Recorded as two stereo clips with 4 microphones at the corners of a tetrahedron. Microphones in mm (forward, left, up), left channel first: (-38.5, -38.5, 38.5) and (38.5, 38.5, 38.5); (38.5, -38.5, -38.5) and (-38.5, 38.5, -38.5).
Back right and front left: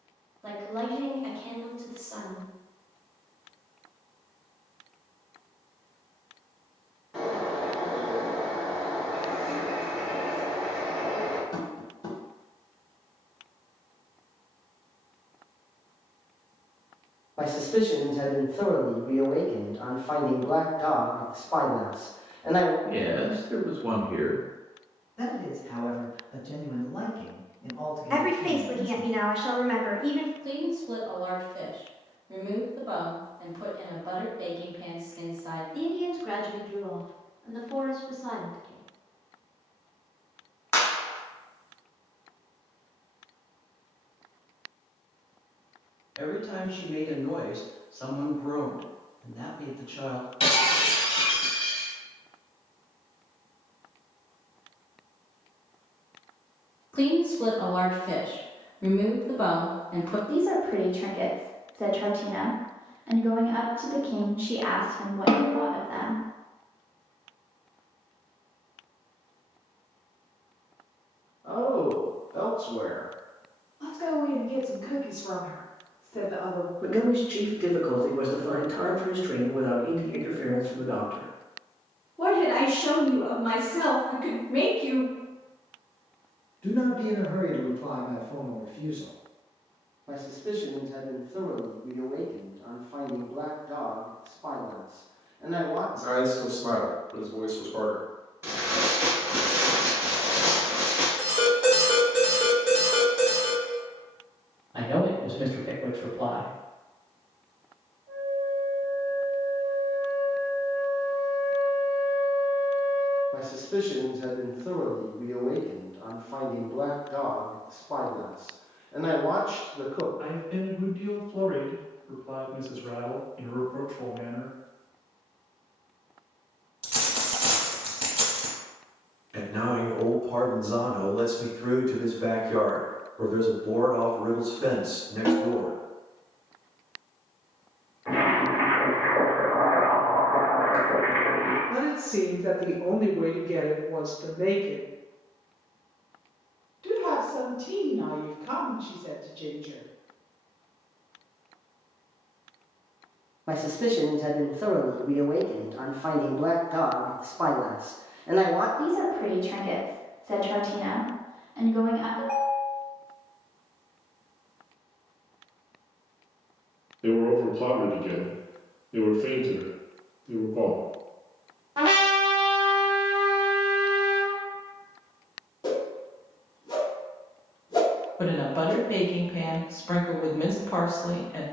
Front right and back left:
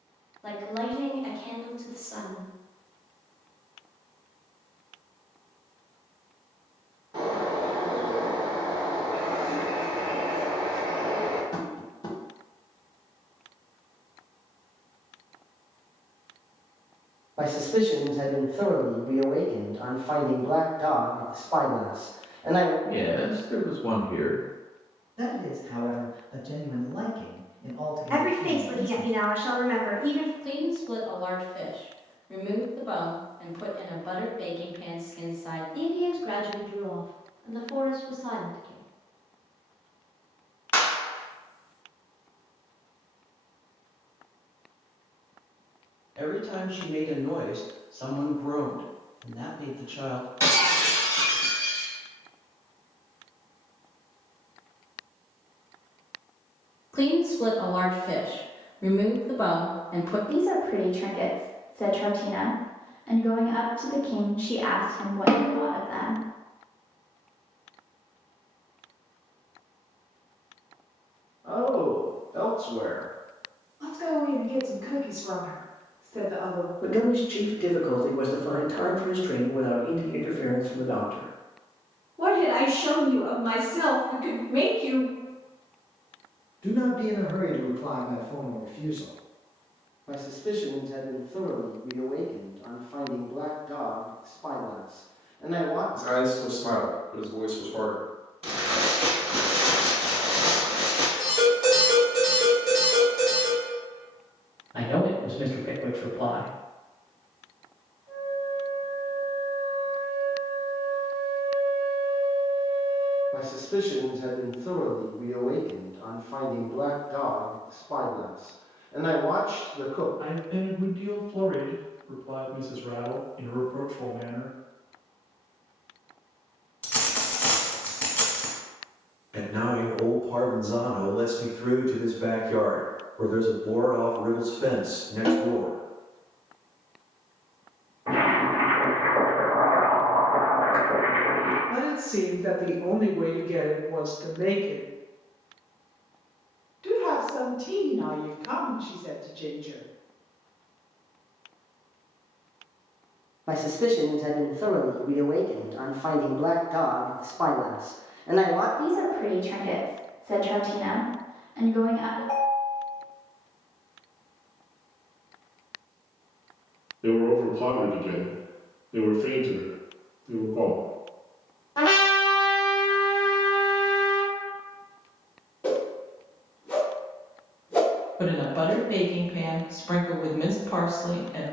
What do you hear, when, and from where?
0.4 s a woman speaking: 65° left, 1.2 m
7.1 s a bird: 135° left, 1.1 m
11.5 s tapping: 90° right, 0.5 m
17.4 s a man speaking: 150° left, 1.6 m
22.9 s a man speaking: 15° right, 0.7 m
25.2 s a man speaking: 150° left, 1.9 m
28.1 s a woman speaking: 125° left, 0.6 m
30.4 s a woman speaking: 40° left, 0.8 m
35.7 s a woman speaking: 140° left, 1.4 m
40.7 s a clap: 95° right, 0.7 m
46.2 s a woman speaking: 150° left, 1.9 m
50.4 s breaking glass: 160° right, 1.1 m
56.9 s a woman speaking: 80° right, 1.2 m
60.3 s a woman speaking: 10° left, 0.8 m
65.3 s a snare drum: 160° right, 0.8 m
71.4 s a man speaking: 175° left, 0.9 m
73.8 s a woman speaking: straight behind, 1.1 m
76.8 s a man speaking: 20° right, 0.8 m
82.2 s a woman speaking: 145° left, 1.0 m
86.6 s a man speaking: 85° right, 1.2 m
90.1 s a man speaking: 35° left, 1.1 m
95.9 s a man speaking: 70° left, 1.2 m
98.4 s tearing paper: 115° left, 1.0 m
101.2 s an alarm: 55° left, 1.5 m
104.7 s a man speaking: 90° left, 1.9 m
108.1 s a flute: 130° left, 1.1 m
113.3 s a man speaking: 150° left, 1.3 m
120.2 s a man speaking: 125° left, 1.6 m
126.8 s a dropped coin: 30° left, 0.6 m
129.3 s a man speaking: 90° left, 1.7 m
135.2 s a snare drum: 110° left, 0.8 m
138.1 s boiling: 110° left, 1.5 m
141.7 s a woman speaking: 75° left, 1.5 m
146.8 s a woman speaking: 70° left, 0.9 m
153.5 s a man speaking: 100° left, 0.7 m
158.8 s a woman speaking: 95° left, 1.5 m
162.2 s a ringtone: 35° right, 0.7 m
167.0 s a man speaking: 145° left, 0.9 m
171.8 s a trumpet: straight ahead, 0.7 m
175.6 s a whoosh: 115° right, 0.6 m
178.2 s a woman speaking: 90° right, 0.7 m